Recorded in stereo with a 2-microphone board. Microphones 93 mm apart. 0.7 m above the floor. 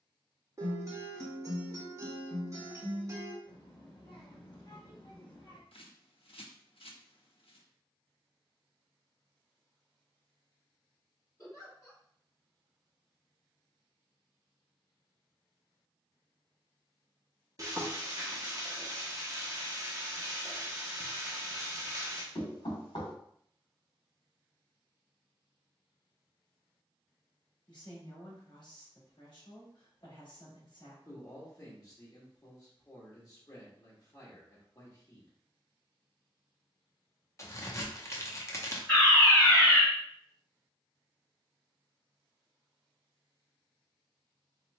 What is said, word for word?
You say no one crosses the threshold but has something sap. Through all things the impulse poured and spread like fire at white heat.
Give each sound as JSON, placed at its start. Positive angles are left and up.
{"t": 0.6, "sound": "a guitar", "side_deg": -35, "distance_m": 1.4}
{"t": 3.5, "sound": "a child speaking", "side_deg": 60, "distance_m": 1.0}
{"t": 5.7, "sound": "a bird", "side_deg": 75, "distance_m": 0.5}
{"t": 11.4, "sound": "a giggle", "side_deg": 35, "distance_m": 1.2}
{"t": 17.6, "sound": "frying", "side_deg": -35, "distance_m": 1.1}
{"t": 22.4, "sound": "knocking", "side_deg": 60, "distance_m": 1.2}
{"t": 27.7, "sound": "a woman speaking", "side_deg": 55, "distance_m": 1.6}
{"t": 31.1, "sound": "a man speaking", "side_deg": 35, "distance_m": 1.4}
{"t": 37.4, "sound": "a crack", "side_deg": 30, "distance_m": 0.6}
{"t": 38.9, "sound": "a fire alarm", "side_deg": 15, "distance_m": 1.8}